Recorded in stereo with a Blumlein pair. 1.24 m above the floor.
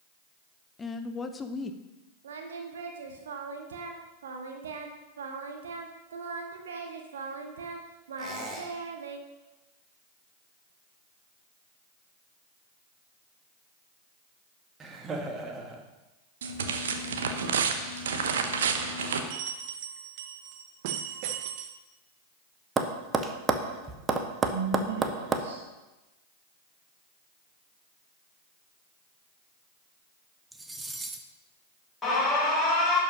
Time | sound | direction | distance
0.8 | a woman speaking | 15° left | 0.9 m
2.2 | singing | 65° right | 1.3 m
8.2 | a squeak | 10° right | 3 m
14.8 | laughter | 20° right | 1.9 m
16.4 | tearing paper | 60° right | 1.0 m
19.3 | a bell | 50° right | 0.9 m
22.8 | tapping | 20° right | 0.9 m
24.5 | a woman speaking | 50° right | 2 m
30.5 | cutlery clinking | 5° right | 0.9 m
32.0 | an alarm | 20° left | 3.5 m